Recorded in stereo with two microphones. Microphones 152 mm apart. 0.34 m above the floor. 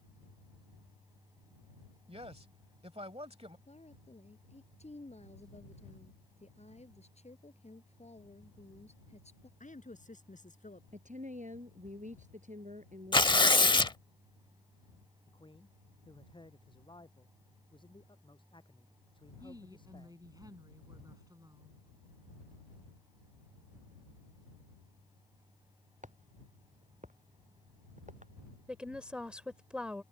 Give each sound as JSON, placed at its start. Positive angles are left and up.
{"t": 2.1, "sound": "a man speaking", "side_deg": -40}
{"t": 3.7, "sound": "a woman speaking", "side_deg": 45}
{"t": 9.6, "sound": "a woman speaking", "side_deg": 55}
{"t": 10.9, "sound": "a woman speaking", "side_deg": -55}
{"t": 13.1, "sound": "tearing paper", "side_deg": 30}
{"t": 15.3, "sound": "a man speaking", "side_deg": 30}
{"t": 19.4, "sound": "a woman speaking", "side_deg": -25}
{"t": 26.0, "sound": "footsteps", "side_deg": -55}
{"t": 28.7, "sound": "a woman speaking", "side_deg": -5}